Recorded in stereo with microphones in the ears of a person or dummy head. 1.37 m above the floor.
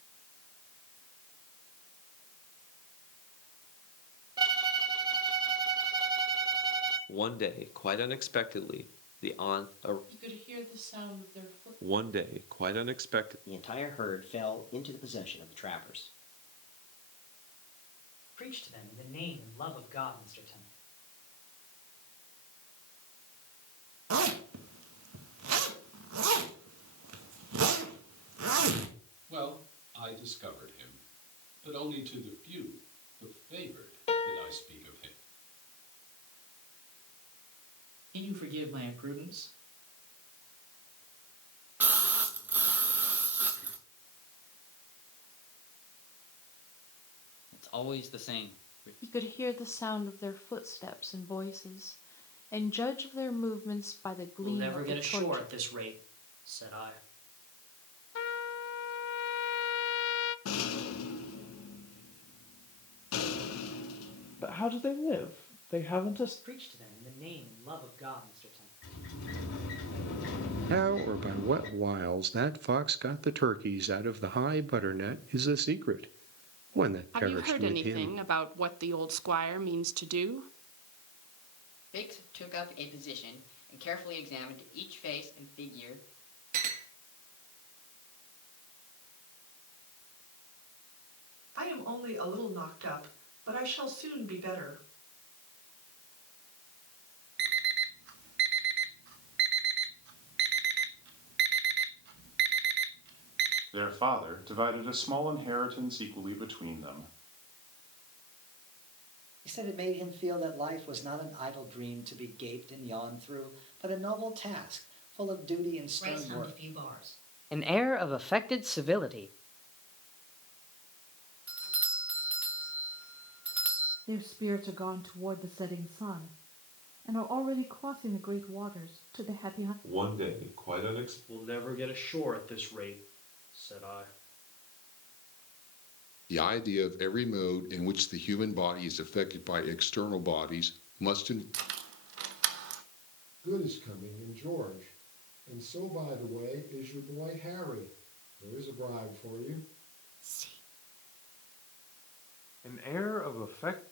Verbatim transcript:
One day, quite unexpectedly, the aunt... Uh, you could hear the sound of their foot. One day, quite unexpectedly... The entire herd fell into the possession of the trappers. Preach to them in the name and love of God, Mister Tennant. Well, I discovered him, but only to the few, the favored, did I speak of him. Can you forgive my imprudence? It's always the same. He could hear the sound of their footsteps and voices, and judge of their movements by the gleam we'll never of the get ashore at this rate, said I. But how do they live? They haven't just preached to them in the name and love of God, Mister Tennant. How or by what wiles that fox got the turkeys out of the high butternut is a secret. One that Have you heard anything him. about what the old squire means to do? Fix took up a position and carefully examined each face and figure. I am only a little knocked up, but I shall soon be better. Their father divided a small inheritance equally between them. He said it made him feel that life was not an idle dream to be gaped and yawned through, but a noble task, full of duty and stern Race work. A few bars. An air of affected civility. Their spirits are gone toward the setting sun, and are already crossing the great waters to the happy hunt. One day, quite unexpected. We'll never get ashore at this rate, said I. The idea of every mode in which the human body is affected by external bodies must... In- Good is coming in George. And so, by the way, is your boy Harry. There is a bribe for you. See. An air of effect...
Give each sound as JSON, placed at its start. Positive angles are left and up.
{"t": 4.4, "sound": "a violin", "side_deg": -20, "distance_m": 1.5}
{"t": 7.1, "sound": "a man speaking", "side_deg": 50, "distance_m": 1.1}
{"t": 10.1, "sound": "a woman speaking", "side_deg": -45, "distance_m": 5.5}
{"t": 11.8, "sound": "a man speaking", "side_deg": -45, "distance_m": 0.5}
{"t": 13.5, "sound": "a man speaking", "side_deg": 35, "distance_m": 2.0}
{"t": 18.4, "sound": "a man speaking", "side_deg": 40, "distance_m": 3.5}
{"t": 24.1, "sound": "a zipper", "side_deg": -75, "distance_m": 1.7}
{"t": 29.3, "sound": "a man speaking", "side_deg": -40, "distance_m": 6.0}
{"t": 34.1, "sound": "a piano", "side_deg": 30, "distance_m": 0.6}
{"t": 38.1, "sound": "a man speaking", "side_deg": -75, "distance_m": 3.0}
{"t": 41.8, "sound": "a splash", "side_deg": -10, "distance_m": 2.0}
{"t": 47.5, "sound": "a man speaking", "side_deg": 70, "distance_m": 1.3}
{"t": 49.0, "sound": "a woman speaking", "side_deg": 15, "distance_m": 1.2}
{"t": 54.4, "sound": "a man speaking", "side_deg": -75, "distance_m": 3.0}
{"t": 58.1, "sound": "a trumpet", "side_deg": 65, "distance_m": 0.8}
{"t": 60.5, "sound": "a rattle", "side_deg": 80, "distance_m": 1.1}
{"t": 64.4, "sound": "a woman speaking", "side_deg": 10, "distance_m": 0.8}
{"t": 66.4, "sound": "a man speaking", "side_deg": -25, "distance_m": 3.0}
{"t": 68.8, "sound": "a sliding door", "side_deg": 70, "distance_m": 3.0}
{"t": 70.7, "sound": "a man speaking", "side_deg": -50, "distance_m": 0.5}
{"t": 77.1, "sound": "a woman speaking", "side_deg": -85, "distance_m": 0.8}
{"t": 81.9, "sound": "a man speaking", "side_deg": 75, "distance_m": 3.5}
{"t": 86.5, "sound": "a clink", "side_deg": -40, "distance_m": 1.6}
{"t": 91.5, "sound": "a woman speaking", "side_deg": -85, "distance_m": 5.5}
{"t": 97.4, "sound": "an alarm clock", "side_deg": -55, "distance_m": 0.8}
{"t": 103.7, "sound": "a man speaking", "side_deg": -30, "distance_m": 2.0}
{"t": 109.5, "sound": "a man speaking", "side_deg": -30, "distance_m": 2.5}
{"t": 116.0, "sound": "a woman speaking", "side_deg": -40, "distance_m": 6.5}
{"t": 117.5, "sound": "a man speaking", "side_deg": -5, "distance_m": 0.6}
{"t": 121.5, "sound": "a doorbell", "side_deg": -5, "distance_m": 1.6}
{"t": 124.1, "sound": "a woman speaking", "side_deg": -25, "distance_m": 0.9}
{"t": 129.8, "sound": "a man speaking", "side_deg": -40, "distance_m": 2.5}
{"t": 131.3, "sound": "a man speaking", "side_deg": 10, "distance_m": 2.5}
{"t": 136.3, "sound": "a man speaking", "side_deg": 50, "distance_m": 1.1}
{"t": 141.5, "sound": "keys jangling", "side_deg": -65, "distance_m": 0.9}
{"t": 143.4, "sound": "a man speaking", "side_deg": -35, "distance_m": 5.5}
{"t": 150.2, "sound": "whispering", "side_deg": -75, "distance_m": 1.0}
{"t": 152.6, "sound": "a man speaking", "side_deg": 10, "distance_m": 1.2}